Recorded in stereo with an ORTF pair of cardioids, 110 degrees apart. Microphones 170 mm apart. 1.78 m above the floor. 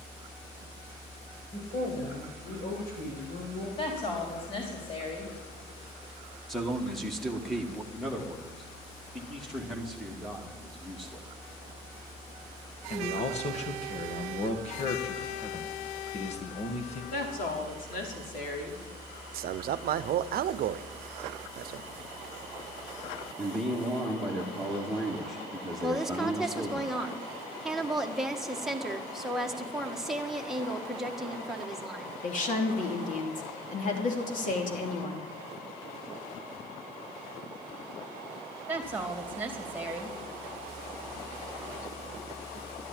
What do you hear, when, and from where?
1.5 s a woman speaking: 60° left, 7.5 m; by 3.7 s 80° left, 7.5 m
3.8 s a woman speaking: 35° left, 4.5 m
6.5 s a man speaking: straight ahead, 1.8 m
7.9 s a man speaking: 5° left, 2.5 m
12.9 s a man speaking: 40° left, 2 m
17.1 s a woman speaking: 60° left, 4 m
19.3 s a man speaking: 65° right, 0.8 m
23.4 s a man speaking: straight ahead, 2 m
25.8 s a woman speaking: straight ahead, 1.6 m
32.2 s a woman speaking: 50° left, 3 m
38.7 s a woman speaking: 10° right, 3 m